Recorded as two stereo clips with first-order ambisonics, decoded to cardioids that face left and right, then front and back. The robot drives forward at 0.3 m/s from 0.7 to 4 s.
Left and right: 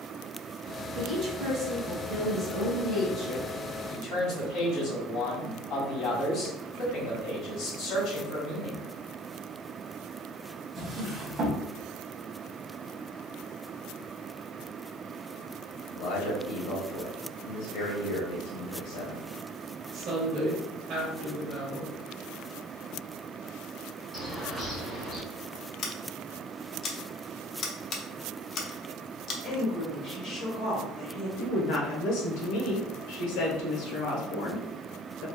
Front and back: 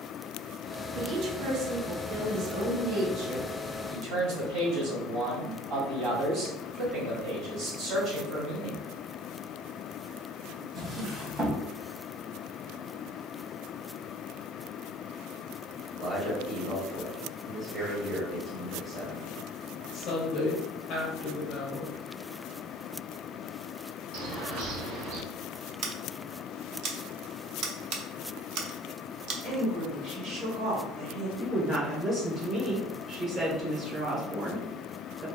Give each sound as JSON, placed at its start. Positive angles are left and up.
{"t": 0.9, "sound": "a woman speaking", "azimuth_deg": -135, "distance_m": 0.7}
{"t": 3.9, "sound": "a man speaking", "azimuth_deg": 140, "distance_m": 1.6}
{"t": 10.8, "sound": "a drawer", "azimuth_deg": -120, "distance_m": 0.7}
{"t": 15.9, "sound": "a man speaking", "azimuth_deg": 110, "distance_m": 1.1}
{"t": 19.9, "sound": "a woman speaking", "azimuth_deg": -45, "distance_m": 0.7}
{"t": 24.1, "sound": "a bird", "azimuth_deg": -170, "distance_m": 0.7}
{"t": 25.8, "sound": "scissors", "azimuth_deg": 145, "distance_m": 0.5}
{"t": 29.4, "sound": "a woman speaking", "azimuth_deg": 140, "distance_m": 1.8}
{"t": 31.4, "sound": "a woman speaking", "azimuth_deg": 110, "distance_m": 1.0}